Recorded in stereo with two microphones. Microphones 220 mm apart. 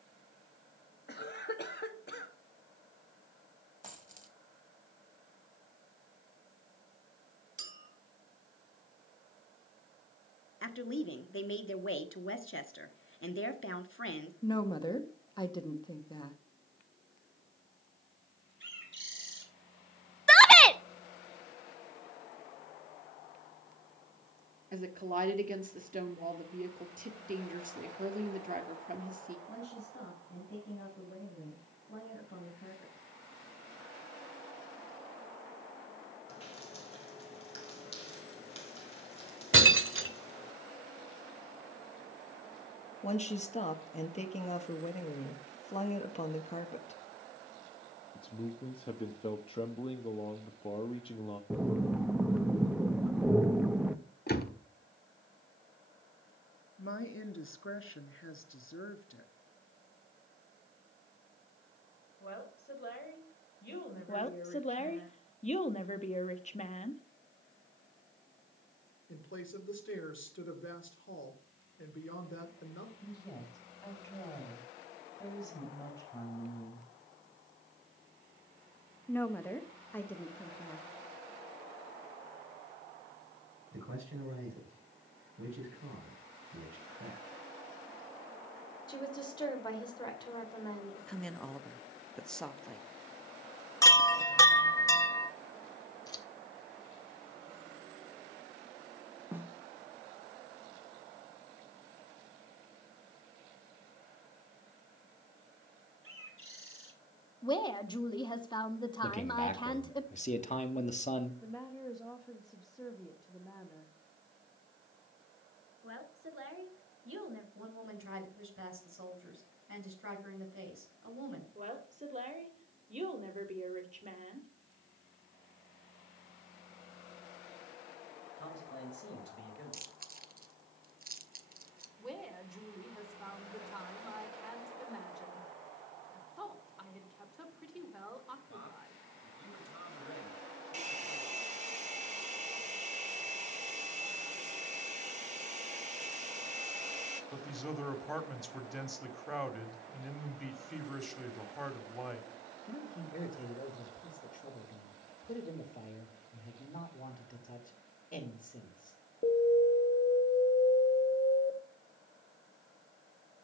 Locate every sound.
1.1 s a cough: 50° left (ahead or behind), 1.3 m
3.8 s a dropped coin: 35° right (ahead or behind), 1.7 m
7.6 s a clink: 40° right (ahead or behind), 2.5 m
10.6 s a woman speaking: 65° left (ahead or behind), 1.2 m
14.4 s a woman speaking: 20° left (ahead or behind), 1.1 m
18.6 s a bird: 55° right (ahead or behind), 2.5 m
20.3 s a shout: 5° left (ahead or behind), 0.5 m
24.7 s a woman speaking: 40° right (ahead or behind), 1.5 m
29.5 s a woman speaking: 45° left (ahead or behind), 5 m
36.3 s dripping: 25° left (ahead or behind), 2.5 m
39.5 s breaking glass: 70° right (ahead or behind), 0.9 m
43.0 s a woman speaking: 30° left (ahead or behind), 1.0 m
48.1 s a man speaking: 25° left (ahead or behind), 0.7 m
51.5 s breathing: 5° right (ahead or behind), 0.7 m
54.3 s a door slam: 45° left (ahead or behind), 1.2 m
56.8 s a woman speaking: 65° left (ahead or behind), 1.0 m
62.2 s a woman speaking: 50° left (ahead or behind), 3.5 m
64.1 s a woman speaking: 30° left (ahead or behind), 0.8 m
69.1 s a woman speaking: 65° left (ahead or behind), 2 m
73.0 s a woman speaking: 15° left (ahead or behind), 4 m
79.1 s a woman speaking: 10° left (ahead or behind), 1.0 m
83.7 s a man speaking: 70° right (ahead or behind), 4 m
88.9 s a woman speaking: 20° left (ahead or behind), 2.5 m
91.1 s a woman speaking: 5° left (ahead or behind), 0.7 m
93.8 s a chime: 15° left (ahead or behind), 0.9 m
96.1 s scissors: 20° left (ahead or behind), 0.9 m
99.3 s a snare drum: 10° right (ahead or behind), 0.6 m
106.0 s a bird: 80° right, 6.5 m
107.4 s a woman speaking: 20° left (ahead or behind), 0.9 m
109.0 s a man speaking: 30° left (ahead or behind), 1.3 m
111.4 s a woman speaking: centre (ahead or behind), 1.2 m
115.8 s a woman speaking: 80° right, 2.5 m
117.5 s a woman speaking: 70° right (ahead or behind), 3.5 m
121.5 s a woman speaking: 35° right (ahead or behind), 2.5 m
128.4 s a man speaking: 55° left (ahead or behind), 4 m
129.7 s chewing: 45° right (ahead or behind), 0.8 m
132.0 s a woman speaking: centre (ahead or behind), 2 m
138.5 s a man speaking: 70° left (ahead or behind), 4.5 m
140.7 s a hair dryer: 30° right (ahead or behind), 1.1 m
147.3 s a man speaking: centre (ahead or behind), 1.8 m
152.7 s a man speaking: 40° left (ahead or behind), 1.8 m
159.2 s an alarm: 45° left (ahead or behind), 0.7 m